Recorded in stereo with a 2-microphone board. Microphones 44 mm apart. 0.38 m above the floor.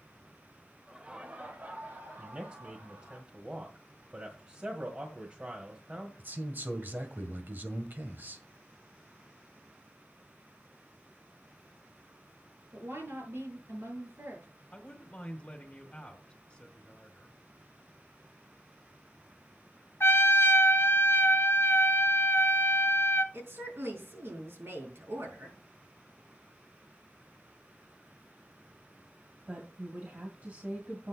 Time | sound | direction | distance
0.9 | laughter | 15° right (ahead or behind) | 1.2 m
2.2 | a man speaking | 35° right (ahead or behind) | 1.7 m
6.2 | a man speaking | 50° right (ahead or behind) | 2 m
12.7 | a woman speaking | 80° right | 6.5 m
14.7 | a man speaking | 35° left (ahead or behind) | 1.7 m
20.0 | a trumpet | 65° left (ahead or behind) | 1.0 m
23.3 | a woman speaking | 70° right (ahead or behind) | 4 m
29.5 | a woman speaking | 50° right (ahead or behind) | 2.5 m